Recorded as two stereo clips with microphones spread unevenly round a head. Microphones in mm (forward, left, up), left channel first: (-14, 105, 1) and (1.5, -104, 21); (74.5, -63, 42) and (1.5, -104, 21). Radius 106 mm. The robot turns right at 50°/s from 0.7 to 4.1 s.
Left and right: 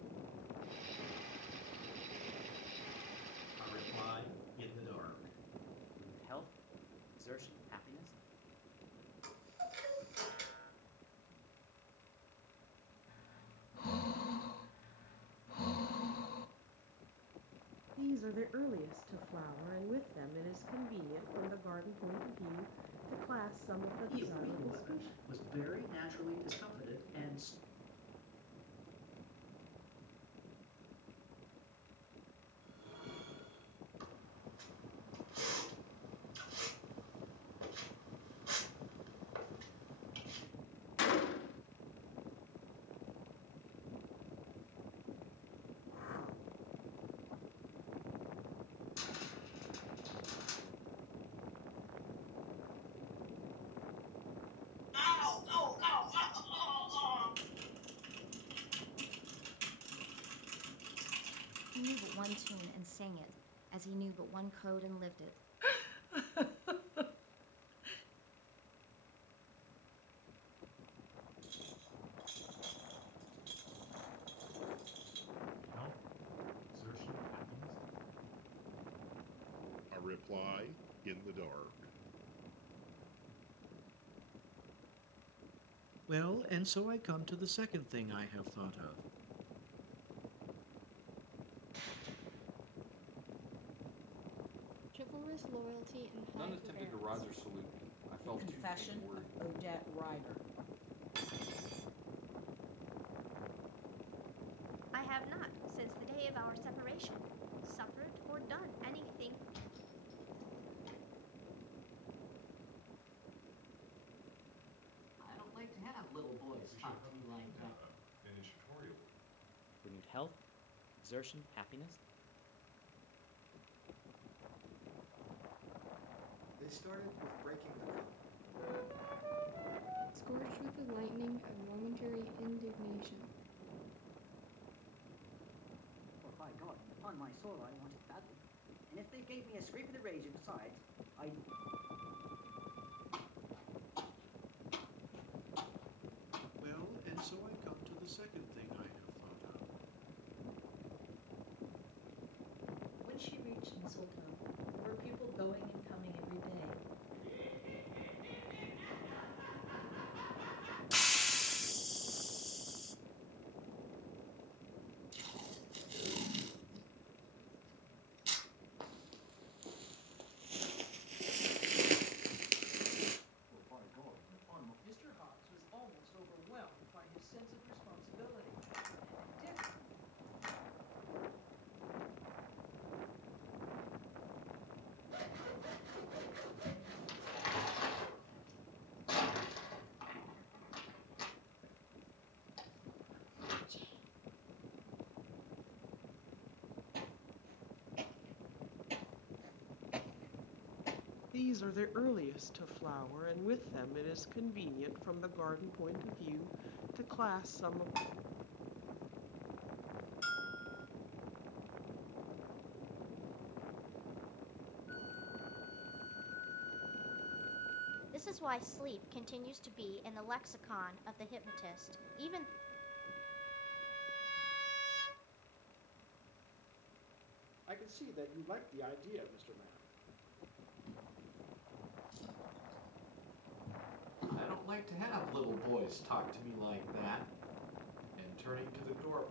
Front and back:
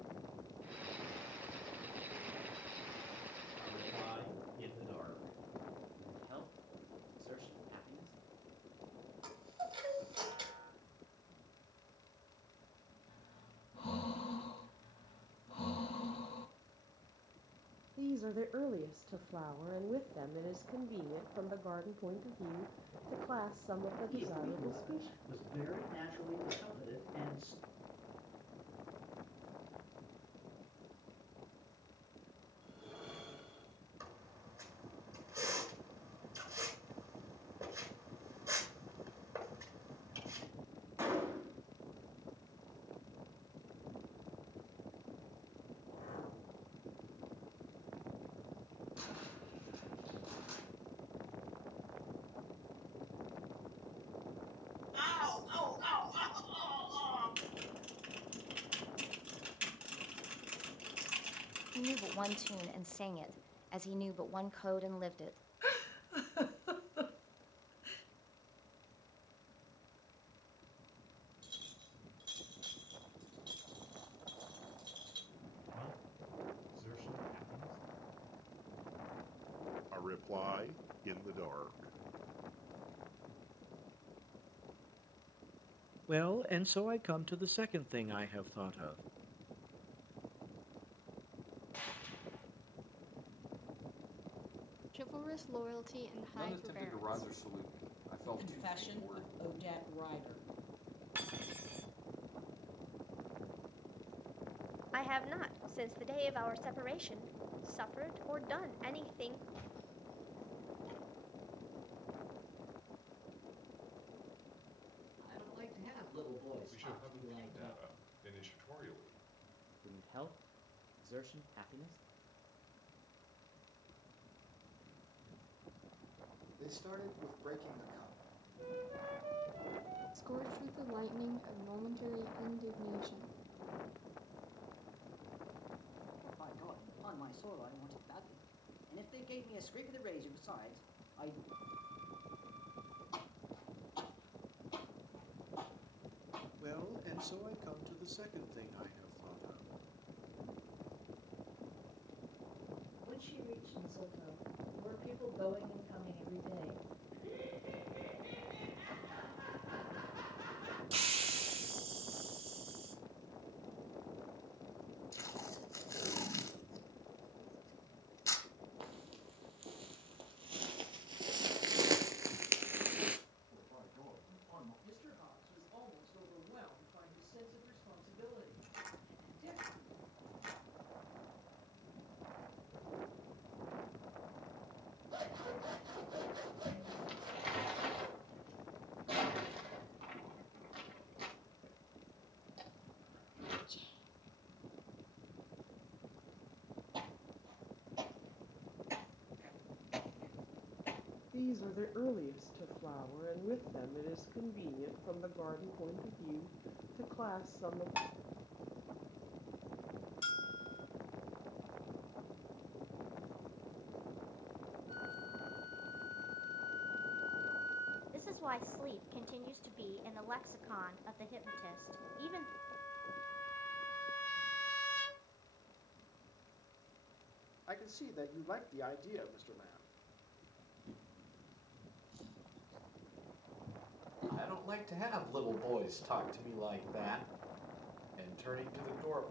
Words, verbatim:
I reply, in the dark. Health, exertion, happiness? These are the earliest to flower, and with them it is convenient, from the garden point of view, to class some of the desirable species. Was very naturally discomfited and... He knew but one tune and sang it, as he knew but one code and lived it. Health, exertion, happiness? I reply, in the dark. Well, and so I come to the second thing I have thought of. Chivalrous loyalty and high None attempted to rise or salute me. I felt too Confession of Odette Ryder. I have not, since the day of our separation, suffered or done anything. I don't like to have little boys talk to me like that. Initiatorially. Renewed health, exertion, happiness? They started with breaking the cup. Scorched with the lightning of momentary indignation. Oh, by God, upon my soul, I want it badly. And if they gave me a scrape of the razor besides, I'd... Well, and so I come to the second thing I have thought of. When she reached Mistletoe, there were people going and coming every day. Mister Hobbs was almost overwhelmed by his sense of responsibility, and indifference. These are the earliest to flower, and with them it is convenient, from the garden point of view, to class some of This is why sleep continues to be in the lexicon of the hypnotist, even I can see that you like the idea, Mister Lamb. I don't like to have little boys talk to me like that. And turning to the door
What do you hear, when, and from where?
3.6 s a man speaking: 100° left, 5 m; by 5.3 s 125° left, 5 m
6.0 s a man speaking: 170° left, 1.9 m
9.2 s a chime: 125° right, 3 m
13.1 s breathing: 50° left, 1.1 m
18.0 s a woman speaking: 125° right, 0.8 m
24.1 s a man speaking: 120° left, 6 m
26.5 s a piano: 85° right, 3 m
32.6 s a whoosh: 75° right, 3.5 m
34.0 s a squeak: 95° right, 6 m
41.0 s a gunshot: 130° left, 0.9 m
45.8 s a whoosh: 60° left, 1.7 m
49.0 s a cupboard door: 120° left, 3.5 m
54.9 s a shout: 160° left, 6 m
57.4 s typing on a keyboard: 75° right, 4 m
61.8 s a woman speaking: 60° right, 0.9 m
65.6 s a giggle: 10° left, 1.0 m
71.4 s a clink: 120° right, 3 m
75.4 s a man speaking: 165° left, 7 m
79.9 s a man speaking: 125° right, 0.6 m
86.1 s a man speaking: 95° right, 0.6 m
91.7 s a gunshot: 45° right, 2 m
94.9 s a woman speaking: 90° right, 0.7 m
96.3 s a man speaking: 20° right, 2.5 m
98.2 s a woman speaking: 15° left, 1.4 m
101.2 s cutlery clinking: 85° right, 2 m
104.9 s a woman speaking: 80° right, 0.9 m
109.5 s a thud: 125° left, 4.5 m
115.2 s a man speaking: 175° left, 7 m
116.7 s a man speaking: 65° right, 3.5 m
119.8 s a man speaking: 155° left, 0.8 m
126.6 s a man speaking: 120° right, 3 m
128.6 s a flute: 160° right, 3.5 m
130.2 s a woman speaking: 135° right, 1.4 m
136.2 s a man speaking: 5° right, 2 m
141.5 s a violin: 165° left, 6.5 m
143.1 s footsteps: 5° right, 3 m; by 147.3 s 125° left, 4 m
146.6 s a man speaking: 105° right, 1.8 m
153.1 s a woman speaking: 140° left, 5 m
157.1 s laughter: 110° right, 3.5 m
160.9 s a hiss: 175° right, 1.0 m
165.1 s tape being pulled: 20° right, 4.5 m
168.8 s footsteps: 150° right, 2.5 m; by 173.2 s 65° right, 1.2 m
173.5 s a man speaking: 175° left, 7 m
174.8 s a woman speaking: 175° right, 5.5 m
178.6 s tapping: 175° right, 6.5 m
185.1 s scissors: 125° right, 3 m
187.1 s crumpling: 165° left, 6 m
193.7 s whispering: 5° right, 1.4 m
196.9 s footsteps: 120° right, 1.8 m; by 201.0 s 25° left, 1.1 m
201.3 s a woman speaking: 100° left, 0.9 m
208.0 s dishes clattering: 80° right, 1.8 m
210.2 s a bell: 15° left, 1.3 m
214.9 s a flute: 175° left, 3 m
218.1 s a woman speaking: 175° right, 0.8 m
221.5 s a trumpet: 35° right, 2.5 m
227.7 s a man speaking: 25° right, 1.9 m
230.9 s a drawer: 165° left, 3 m
234.3 s a man speaking: 100° right, 5 m